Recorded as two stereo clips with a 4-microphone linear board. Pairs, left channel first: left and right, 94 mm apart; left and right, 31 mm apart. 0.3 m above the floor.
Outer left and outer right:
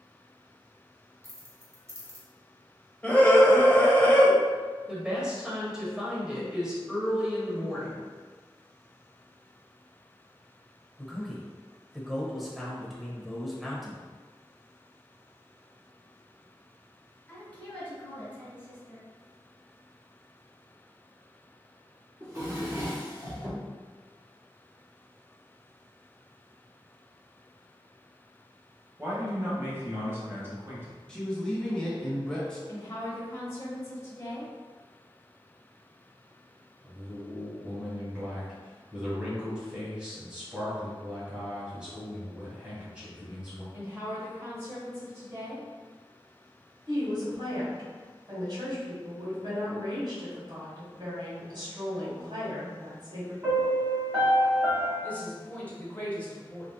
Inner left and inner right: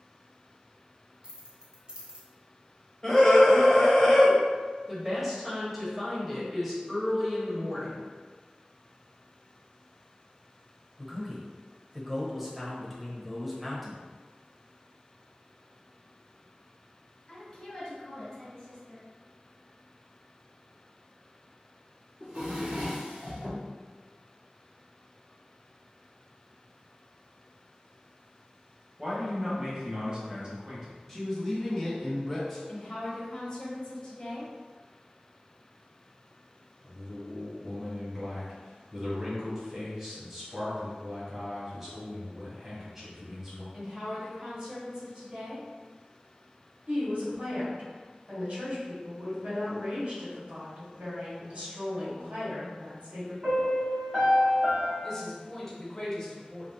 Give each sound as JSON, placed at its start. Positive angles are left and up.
{"t": 1.2, "sound": "keys jangling", "side_deg": -30, "distance_m": 0.8}
{"t": 3.0, "sound": "a scream", "side_deg": 15, "distance_m": 0.9}
{"t": 4.9, "sound": "a woman speaking", "side_deg": -5, "distance_m": 1.1}
{"t": 11.0, "sound": "a man speaking", "side_deg": 0, "distance_m": 0.9}
{"t": 17.3, "sound": "a woman speaking", "side_deg": 20, "distance_m": 1.6}
{"t": 22.2, "sound": "a drawer", "side_deg": -30, "distance_m": 1.6}
{"t": 29.0, "sound": "a man speaking", "side_deg": -25, "distance_m": 1.4}
{"t": 31.1, "sound": "a man speaking", "side_deg": 10, "distance_m": 1.2}
{"t": 32.7, "sound": "a woman speaking", "side_deg": 30, "distance_m": 1.0}
{"t": 36.8, "sound": "a man speaking", "side_deg": -10, "distance_m": 1.6}
{"t": 43.7, "sound": "a woman speaking", "side_deg": -20, "distance_m": 1.1}
{"t": 46.9, "sound": "a woman speaking", "side_deg": -50, "distance_m": 1.7}
{"t": 53.4, "sound": "a piano", "side_deg": -35, "distance_m": 2.0}
{"t": 55.0, "sound": "a woman speaking", "side_deg": 15, "distance_m": 1.3}